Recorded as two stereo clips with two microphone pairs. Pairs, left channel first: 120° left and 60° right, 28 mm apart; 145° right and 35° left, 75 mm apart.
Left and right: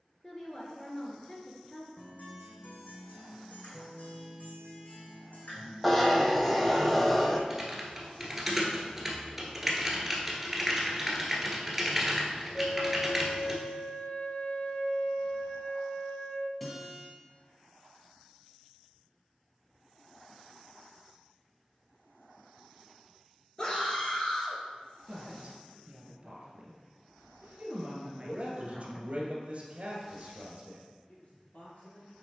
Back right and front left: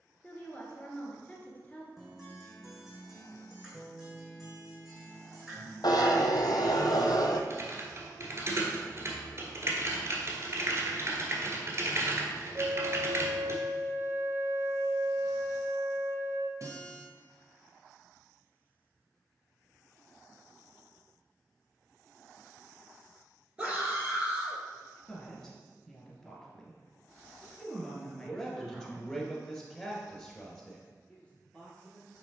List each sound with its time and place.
0.2 s a woman speaking: 170° left, 1.4 m
2.0 s a guitar: 120° left, 2.5 m
5.8 s a zipper: 155° right, 0.7 m
7.5 s typing on a keyboard: 20° left, 1.2 m
12.6 s a flute: 75° left, 0.6 m
16.6 s a guitar: 40° left, 2 m
23.6 s a scream: 95° left, 1.9 m
25.1 s a woman speaking: 70° right, 1.9 m
28.2 s a man speaking: 70° right, 1.5 m
31.1 s a man speaking: 135° left, 2 m